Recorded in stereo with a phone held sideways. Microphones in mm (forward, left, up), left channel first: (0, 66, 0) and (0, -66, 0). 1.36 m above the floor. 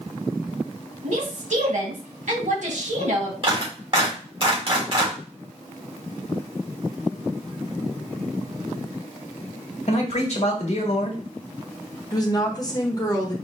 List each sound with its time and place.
1.0 s a woman speaking: 65° right (ahead or behind), 1.6 m
3.4 s a clap: 40° right (ahead or behind), 2.5 m
9.9 s a man speaking: 55° left (ahead or behind), 1.4 m
12.1 s a woman speaking: 30° left (ahead or behind), 1.0 m